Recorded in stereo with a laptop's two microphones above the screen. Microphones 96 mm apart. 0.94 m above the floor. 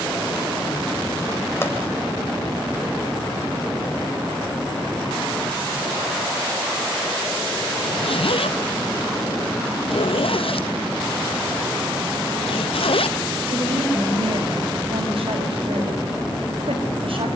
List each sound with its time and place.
1.6 s a pop: 25° left (ahead or behind), 3.5 m
7.8 s a zipper: 70° left (ahead or behind), 0.5 m
13.5 s a woman speaking: 80° right, 5.5 m